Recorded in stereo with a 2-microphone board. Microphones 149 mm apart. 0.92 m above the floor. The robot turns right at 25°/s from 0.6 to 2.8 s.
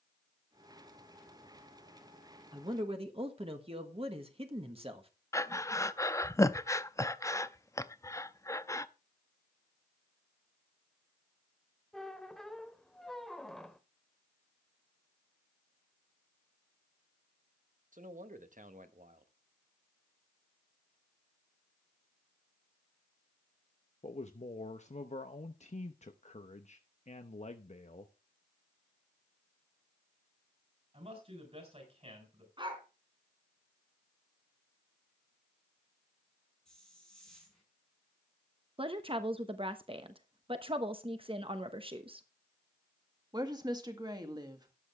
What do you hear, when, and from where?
2.5 s a man speaking: 35° right (ahead or behind), 1.3 m; by 5.1 s 40° right (ahead or behind), 1.3 m
5.3 s breathing: 20° left (ahead or behind), 0.5 m
11.9 s a squeak: centre (ahead or behind), 0.7 m
17.9 s a man speaking: 60° right (ahead or behind), 1.2 m
24.0 s a man speaking: 50° left (ahead or behind), 0.7 m
30.9 s a man speaking: 50° right (ahead or behind), 4 m
32.6 s a dog barking: 35° right (ahead or behind), 3 m
36.6 s a hiss: 5° left (ahead or behind), 6 m
38.8 s a woman speaking: 35° right (ahead or behind), 0.9 m
43.3 s a woman speaking: 25° right (ahead or behind), 1.9 m